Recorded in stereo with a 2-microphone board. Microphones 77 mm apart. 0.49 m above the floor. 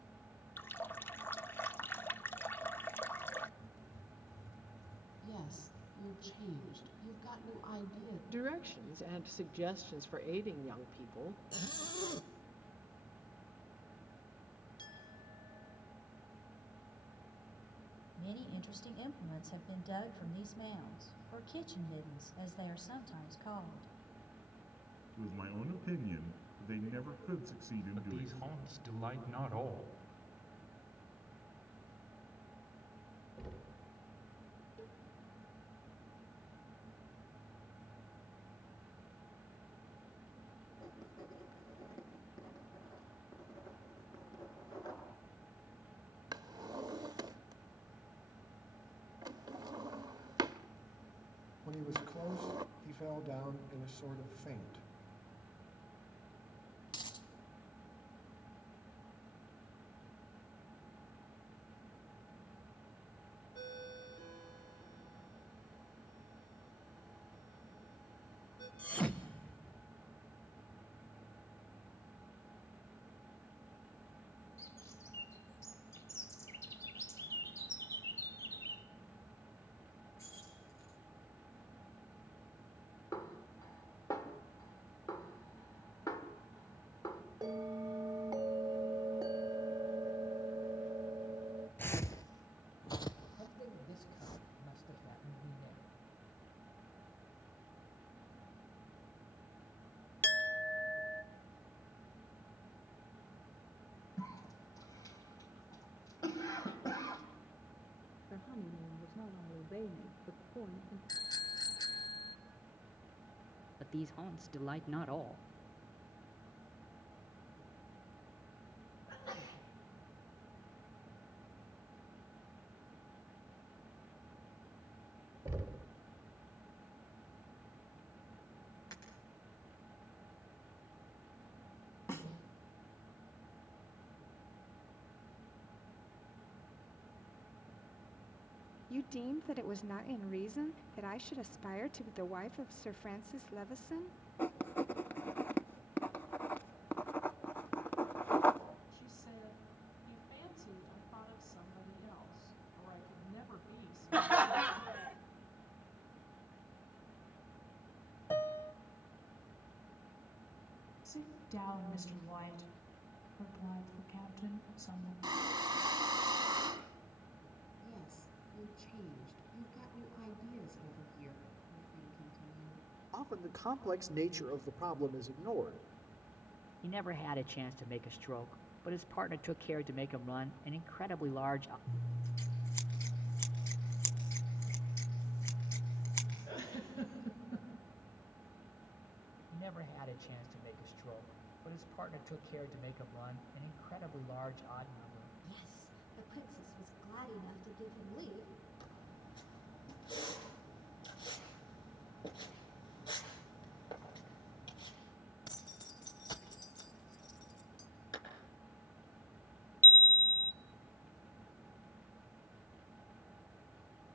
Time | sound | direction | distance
0.6 | a running tap | 25° left (ahead or behind) | 0.5 m
3.6 | writing | 50° left (ahead or behind) | 3 m
5.2 | a woman speaking | 75° left (ahead or behind) | 4 m
8.3 | a woman speaking | 25° right (ahead or behind) | 0.8 m
11.5 | a zipper | 70° left (ahead or behind) | 0.9 m
14.8 | a clink | 65° left (ahead or behind) | 6.5 m
18.2 | a woman speaking | 70° left (ahead or behind) | 2.5 m
25.2 | a man speaking | 35° right (ahead or behind) | 2.5 m
28.0 | a man speaking | 15° right (ahead or behind) | 3 m
33.4 | knocking | 5° left (ahead or behind) | 1.7 m
34.8 | a cowbell | 20° left (ahead or behind) | 3 m
40.8 | writing | 60° left (ahead or behind) | 6 m
46.3 | a drawer | 55° right (ahead or behind) | 0.7 m
51.6 | a man speaking | 5° left (ahead or behind) | 3.5 m
56.9 | a dropped coin | 80° left | 1.2 m
63.5 | a ringtone | 65° left (ahead or behind) | 6 m
68.8 | a thud | 15° left (ahead or behind) | 1.3 m
74.6 | a bird | 35° left (ahead or behind) | 1.0 m
80.2 | keys jangling | 40° left (ahead or behind) | 6.5 m
83.1 | a snare drum | 45° left (ahead or behind) | 1.8 m
87.4 | a bell | 55° right (ahead or behind) | 0.9 m
91.8 | footsteps | 25° left (ahead or behind) | 0.5 m
93.4 | a man speaking | 65° left (ahead or behind) | 3 m
100.2 | a clink | 25° left (ahead or behind) | 1.0 m
104.2 | a cough | 50° left (ahead or behind) | 2.5 m
108.3 | a woman speaking | 25° left (ahead or behind) | 1.5 m
111.1 | a bicycle bell | 60° left (ahead or behind) | 2.5 m
113.8 | a man speaking | centre (ahead or behind) | 0.7 m
119.1 | a sneeze | 65° left (ahead or behind) | 5.5 m
125.5 | knocking | 30° right (ahead or behind) | 1.9 m
128.9 | breaking glass | 45° left (ahead or behind) | 8 m
132.1 | a snare drum | 35° left (ahead or behind) | 3 m
138.9 | a woman speaking | 10° left (ahead or behind) | 0.7 m
144.4 | writing | 25° left (ahead or behind) | 0.6 m
148.9 | a woman speaking | 60° left (ahead or behind) | 5 m
154.1 | laughter | 20° right (ahead or behind) | 0.8 m
158.3 | a piano | 30° left (ahead or behind) | 1.5 m
161.1 | a woman speaking | 45° left (ahead or behind) | 5 m
165.2 | breathing | 60° right (ahead or behind) | 1.5 m
167.8 | a woman speaking | 10° left (ahead or behind) | 5.5 m
173.1 | a man speaking | 45° right (ahead or behind) | 1.0 m
176.8 | a man speaking | 25° left (ahead or behind) | 0.8 m
181.9 | scissors | 35° left (ahead or behind) | 3.5 m
186.5 | a giggle | 60° left (ahead or behind) | 5.5 m
189.5 | a man speaking | 45° left (ahead or behind) | 2 m
195.4 | a woman speaking | 75° left (ahead or behind) | 4.5 m
198.8 | a squeak | 85° left | 4.5 m
205.5 | keys jangling | 65° left (ahead or behind) | 2.0 m
208.1 | a clap | 55° left (ahead or behind) | 7 m
209.8 | a chime | 25° left (ahead or behind) | 0.7 m